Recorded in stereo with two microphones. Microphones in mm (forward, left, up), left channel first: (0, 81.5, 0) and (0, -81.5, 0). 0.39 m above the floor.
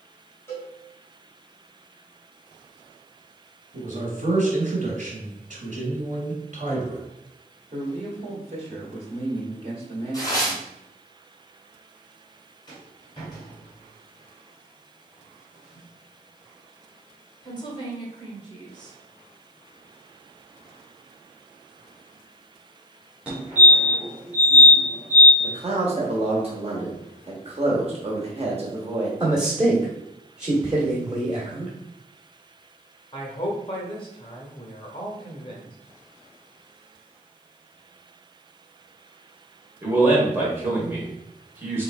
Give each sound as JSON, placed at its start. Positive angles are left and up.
{"t": 0.5, "sound": "a cowbell", "side_deg": 15, "distance_m": 2.0}
{"t": 3.7, "sound": "a man speaking", "side_deg": -55, "distance_m": 2.0}
{"t": 7.7, "sound": "a man speaking", "side_deg": -45, "distance_m": 1.5}
{"t": 10.1, "sound": "tearing paper", "side_deg": 25, "distance_m": 1.4}
{"t": 12.7, "sound": "a rattle", "side_deg": 25, "distance_m": 1.6}
{"t": 17.4, "sound": "a woman speaking", "side_deg": 30, "distance_m": 1.4}
{"t": 23.3, "sound": "a fire alarm", "side_deg": -10, "distance_m": 2.0}
{"t": 25.4, "sound": "a man speaking", "side_deg": -40, "distance_m": 1.0}
{"t": 29.2, "sound": "a man speaking", "side_deg": -30, "distance_m": 1.4}
{"t": 33.1, "sound": "a man speaking", "side_deg": 35, "distance_m": 1.1}
{"t": 39.8, "sound": "a man speaking", "side_deg": -15, "distance_m": 1.7}